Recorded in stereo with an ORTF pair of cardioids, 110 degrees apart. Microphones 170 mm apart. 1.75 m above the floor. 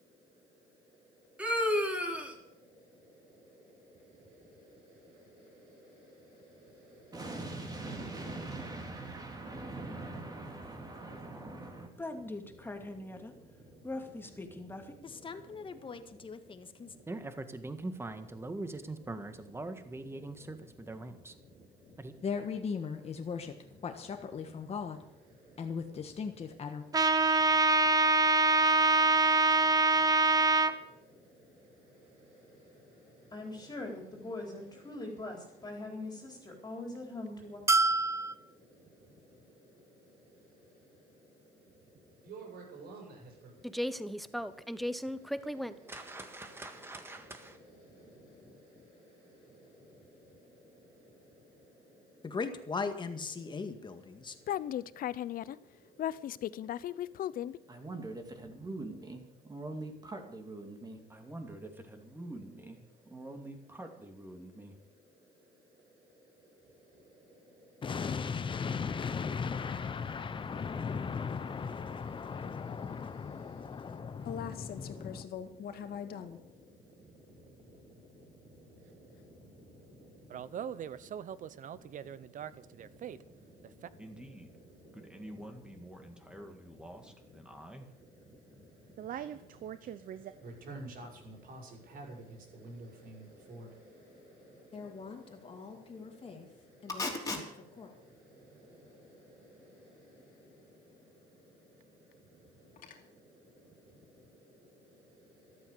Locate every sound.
1.4 s a scream: 5° right, 4 m
7.1 s an explosion: 20° right, 3.5 m
12.0 s a woman speaking: 15° left, 2.5 m
15.0 s a woman speaking: 30° left, 1.7 m
17.1 s a man speaking: 15° right, 1.7 m
22.2 s a woman speaking: 40° left, 1.5 m
26.9 s a trumpet: 20° right, 1.2 m
33.3 s a woman speaking: 25° left, 4 m
37.7 s a bell: 15° right, 0.6 m
42.2 s a man speaking: 70° right, 7 m
43.6 s a woman speaking: straight ahead, 1.0 m
45.9 s a whoosh: 15° right, 1.7 m
52.2 s a man speaking: 30° left, 1.9 m
54.5 s a woman speaking: 60° left, 0.8 m
57.7 s a man speaking: 25° right, 3 m
61.1 s a man speaking: 10° right, 3 m
67.8 s an explosion: 30° left, 0.8 m
74.2 s a woman speaking: 65° left, 2 m
80.3 s a man speaking: 50° right, 1.0 m
84.0 s a man speaking: 5° right, 2 m
89.0 s a woman speaking: 55° right, 0.8 m
90.4 s a man speaking: 60° right, 6.5 m
94.7 s a woman speaking: 30° left, 3 m
96.9 s tape being pulled: 20° left, 4 m
102.8 s cutlery clinking: 55° left, 2.5 m